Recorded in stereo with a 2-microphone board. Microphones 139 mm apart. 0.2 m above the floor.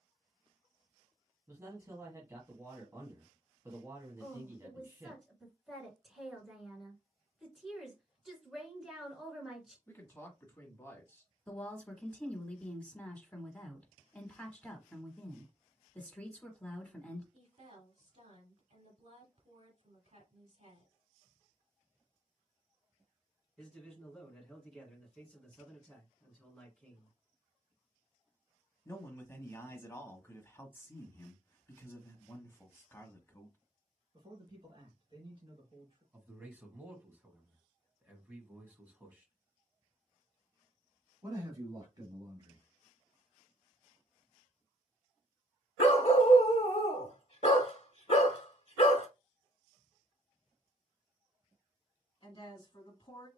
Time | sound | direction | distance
1.5 | a man speaking | 20° right (ahead or behind) | 1.3 m
4.2 | a woman speaking | 5° right (ahead or behind) | 2.5 m
9.9 | a man speaking | 20° left (ahead or behind) | 1.4 m
11.5 | a woman speaking | 10° left (ahead or behind) | 1.0 m
17.3 | a woman speaking | 60° right (ahead or behind) | 1.9 m
23.6 | a man speaking | 10° left (ahead or behind) | 2 m
28.9 | a man speaking | 20° left (ahead or behind) | 1.0 m
34.1 | a man speaking | 35° right (ahead or behind) | 2.5 m
36.1 | a man speaking | 15° right (ahead or behind) | 1.3 m
41.2 | a man speaking | 30° right (ahead or behind) | 1.9 m
45.8 | a dog barking | 50° left (ahead or behind) | 1.0 m
52.2 | a woman speaking | 35° left (ahead or behind) | 1.8 m